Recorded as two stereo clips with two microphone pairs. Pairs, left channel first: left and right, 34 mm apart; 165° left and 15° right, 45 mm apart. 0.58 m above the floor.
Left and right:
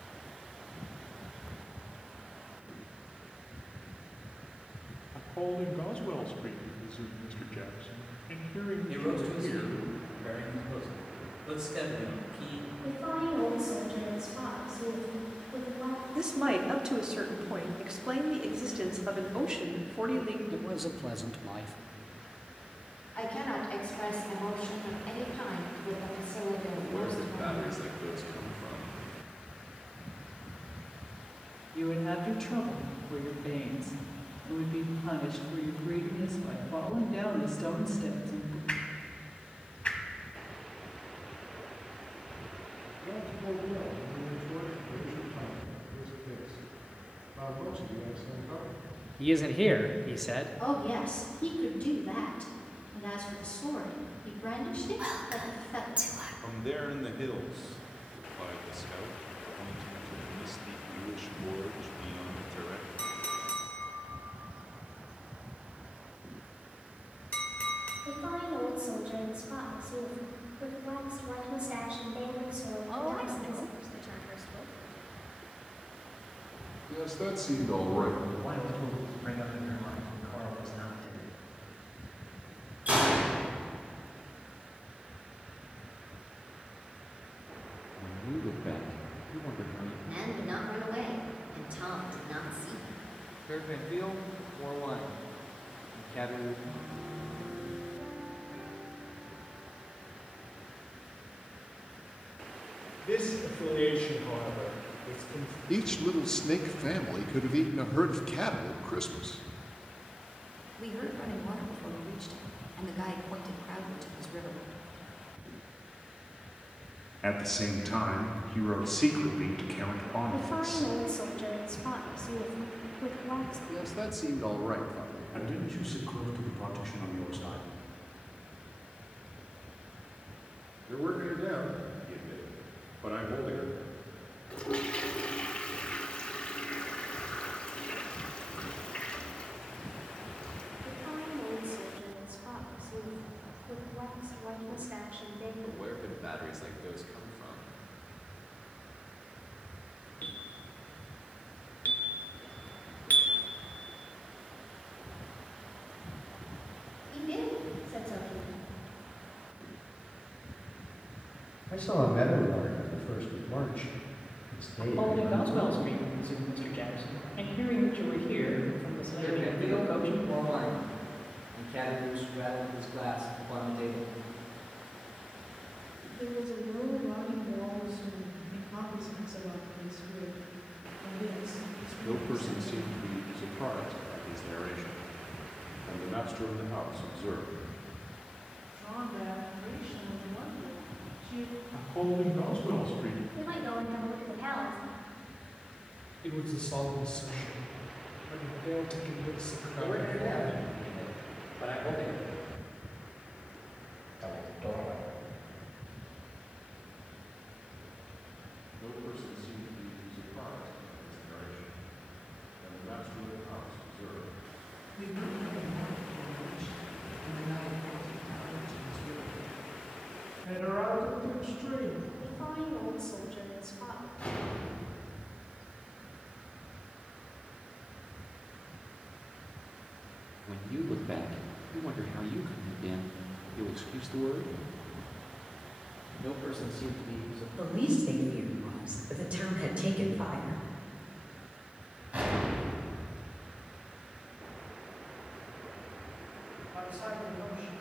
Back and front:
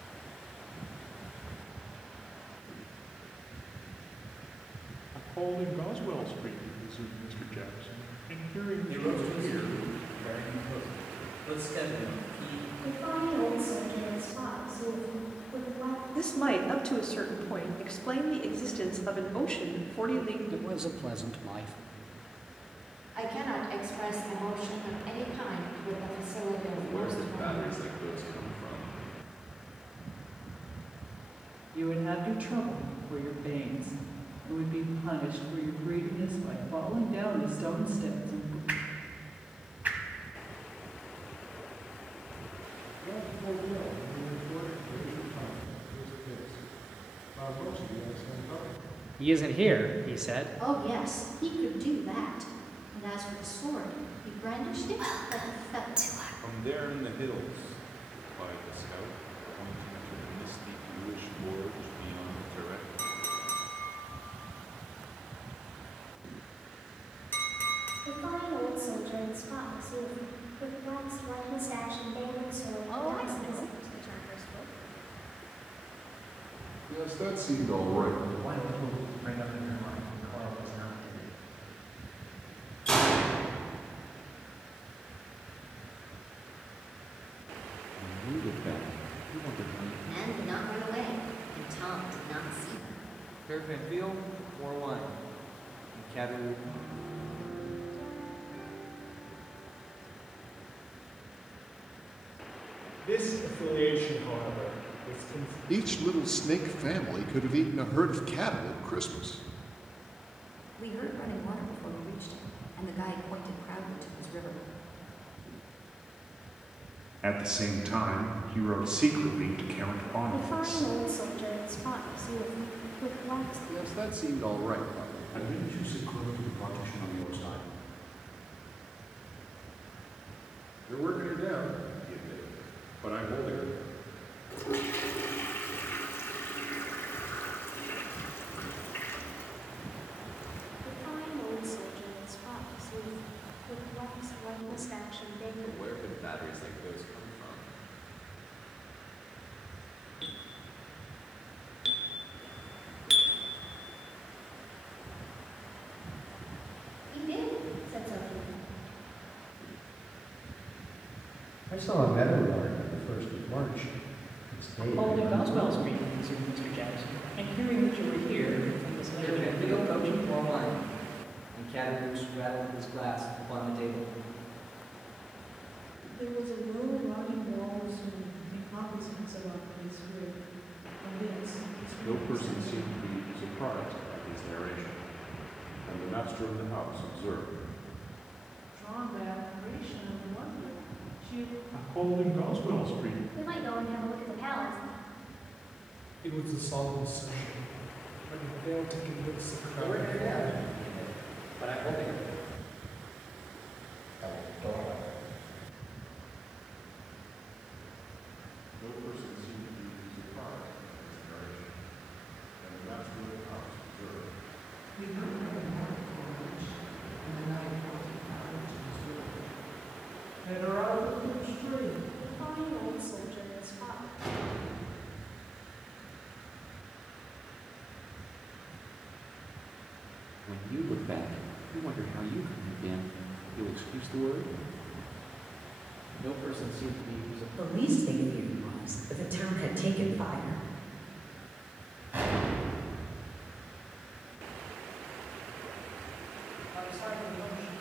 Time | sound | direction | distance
5.1 | a man speaking | 105° left | 1.0 m
8.9 | a man speaking | 25° right | 2.5 m
12.8 | a woman speaking | 25° right | 2.5 m
16.1 | a woman speaking | 135° right | 1.0 m
20.5 | a man speaking | 20° right | 0.6 m
23.1 | a woman speaking | 50° left | 3 m
26.8 | a man speaking | 170° right | 0.9 m
31.7 | a woman speaking | 20° left | 1.4 m
38.7 | a whoosh | 35° left | 1.0 m
43.0 | a man speaking | 140° right | 2.5 m
49.2 | a man speaking | 20° left | 0.6 m
50.6 | a woman speaking | 75° left | 1.5 m
55.0 | whispering | 65° right | 1.0 m
56.4 | a man speaking | 5° right | 0.9 m
63.0 | a clink | 130° left | 1.3 m
68.0 | a woman speaking | 45° right | 3 m
72.9 | a woman speaking | 150° right | 0.6 m
76.9 | a man speaking | straight ahead | 2 m
78.2 | a man speaking | 20° left | 2.5 m
82.9 | a gunshot | 115° right | 3.5 m
88.0 | a man speaking | 70° left | 0.7 m
90.0 | a woman speaking | 80° right | 1.7 m
93.5 | a man speaking | 65° left | 1.1 m
96.7 | a piano | 65° right | 3.5 m
103.0 | a man speaking | 130° left | 1.7 m
105.7 | a man speaking | 105° left | 0.6 m
110.8 | a woman speaking | 165° left | 1.3 m
117.2 | a man speaking | 20° left | 1.1 m
120.3 | a woman speaking | 120° left | 0.9 m
123.7 | a man speaking | 10° right | 0.9 m
125.3 | a man speaking | 170° left | 1.3 m
130.9 | a man speaking | 70° right | 1.3 m
134.5 | a toilet flushing | 140° left | 0.6 m
140.8 | a woman speaking | 100° right | 1.3 m
145.6 | a man speaking | 155° right | 1.3 m
150.2 | a bell | 65° left | 0.9 m
157.1 | a woman speaking | 35° left | 3 m
161.7 | a man speaking | 125° left | 2 m
164.8 | a man speaking | 65° left | 2.5 m
169.2 | a man speaking | 90° right | 2.5 m
176.2 | a woman speaking | 30° right | 2 m
182.0 | a man speaking | straight behind | 0.8 m
188.7 | a woman speaking | 65° right | 1.7 m
191.7 | a man speaking | 65° left | 1.6 m
193.3 | a woman speaking | 100° right | 3 m
196.2 | a man speaking | 140° left | 1.9 m
199.8 | a man speaking | 100° left | 1.6 m
204.2 | a man speaking | straight ahead | 3 m
208.8 | a man speaking | 25° left | 3.5 m
214.9 | a woman speaking | straight ahead | 4 m
220.4 | a woman speaking | 20° right | 3.5 m
222.2 | a woman speaking | 30° left | 2.5 m
224.2 | an explosion | 65° left | 1.9 m
230.4 | a man speaking | 20° right | 0.9 m
236.2 | a man speaking | 10° left | 1.2 m
237.6 | a woman speaking | 50° right | 2 m
242.1 | an explosion | 55° right | 1.7 m
246.7 | a man speaking | 70° right | 3.5 m